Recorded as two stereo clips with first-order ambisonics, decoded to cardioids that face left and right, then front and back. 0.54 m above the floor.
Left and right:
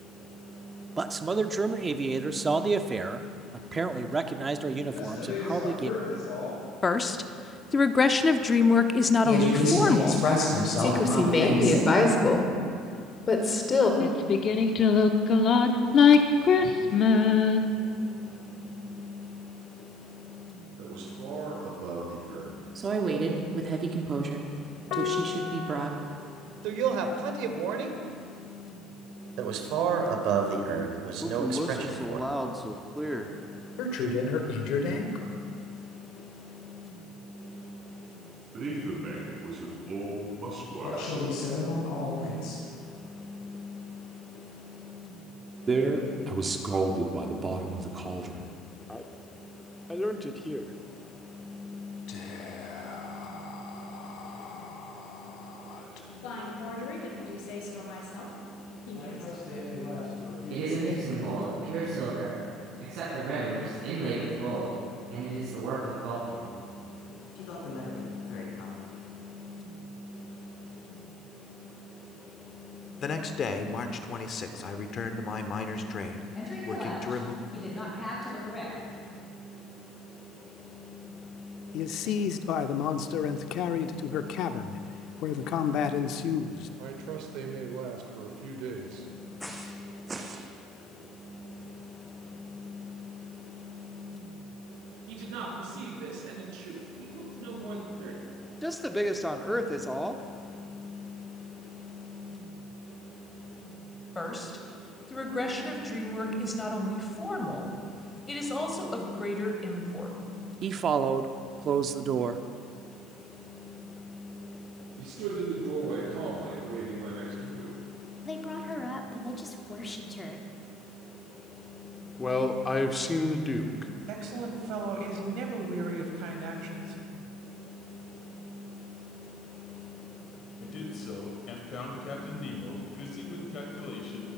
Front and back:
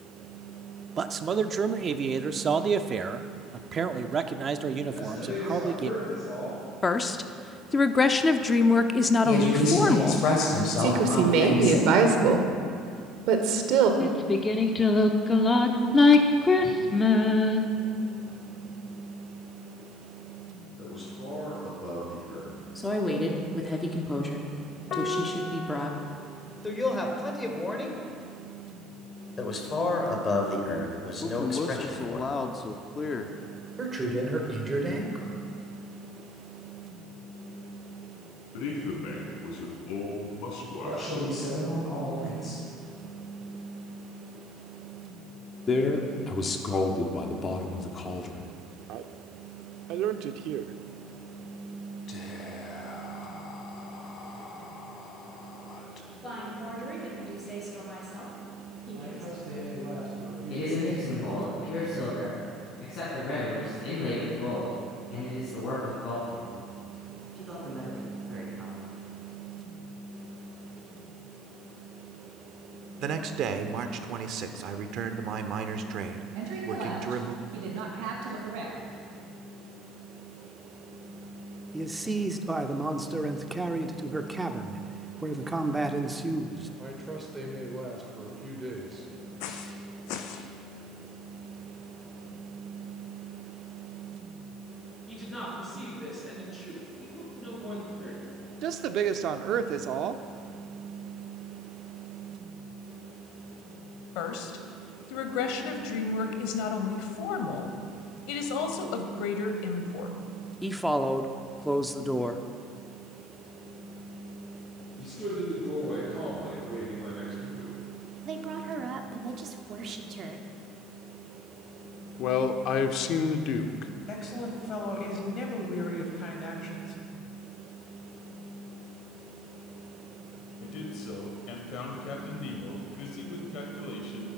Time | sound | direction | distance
1.0 | a man speaking | 145° right | 0.6 m
4.9 | a woman speaking | 60° left | 7.5 m
6.8 | a woman speaking | 45° left | 0.6 m
9.2 | a woman speaking | 40° left | 3 m
10.8 | a woman speaking | 155° left | 1.9 m
14.0 | singing | 65° left | 1.0 m
20.8 | a man speaking | 90° right | 8 m
22.8 | a woman speaking | 65° right | 1.0 m
24.9 | a piano | 50° left | 1.1 m
26.6 | a woman speaking | 80° right | 2 m
29.4 | a man speaking | 65° right | 2.5 m
31.2 | a man speaking | 5° right | 0.8 m
33.8 | a man speaking | 105° left | 2.5 m
38.5 | a man speaking | 25° right | 4.5 m
40.8 | a woman speaking | 80° left | 4 m
45.7 | a man speaking | 40° right | 1.4 m
48.9 | a man speaking | 175° left | 0.9 m
52.1 | whispering | 60° left | 3.5 m
56.1 | a woman speaking | 90° left | 7 m
59.0 | a man speaking | 140° left | 5 m
60.5 | a man speaking | 55° right | 5 m
67.3 | a man speaking | 105° left | 7 m
73.0 | a man speaking | 145° left | 1.2 m
76.3 | a woman speaking | 170° left | 4 m
81.7 | a man speaking | 100° left | 0.9 m
86.8 | a man speaking | 105° right | 1.7 m
89.4 | footsteps | 5° left | 1.8 m
95.1 | a woman speaking | 80° right | 6 m
98.6 | a woman speaking | straight behind | 0.8 m
104.2 | a woman speaking | 10° left | 2 m
110.6 | a woman speaking | 90° right | 0.7 m
115.0 | a man speaking | 90° right | 6.5 m
118.2 | a woman speaking | 155° left | 1.4 m
122.2 | a man speaking | 15° left | 1.2 m
124.1 | a woman speaking | 60° right | 3 m
130.6 | a man speaking | 40° left | 2 m